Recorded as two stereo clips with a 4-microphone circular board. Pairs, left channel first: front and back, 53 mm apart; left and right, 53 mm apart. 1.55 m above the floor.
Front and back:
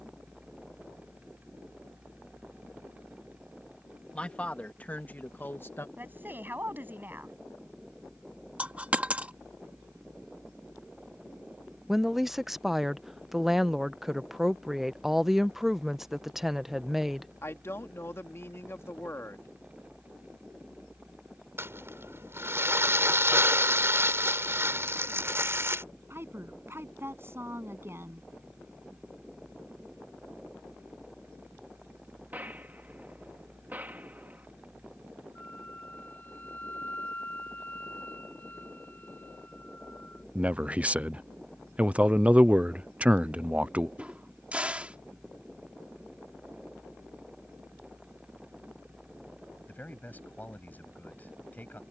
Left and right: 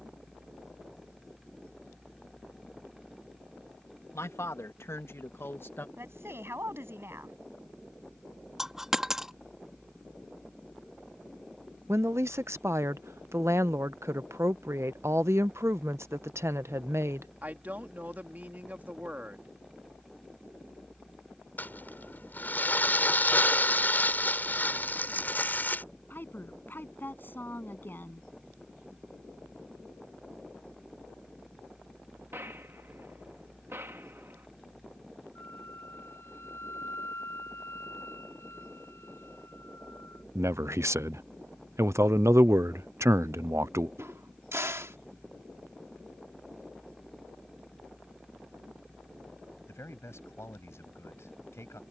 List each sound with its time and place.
4.1 s a man speaking: 70° left; by 5.9 s 40° left
6.0 s a woman speaking: 130° right
8.6 s a dropped coin: 160° right
11.9 s a woman speaking: 95° right
17.4 s a woman speaking: 35° right
21.6 s crumpling: 145° left
26.1 s a woman speaking: 140° left
32.3 s a gunshot: 125° right
35.4 s a flute: 55° left
40.4 s a man speaking: 115° right
44.0 s a crack: 115° right
49.7 s a man speaking: 60° left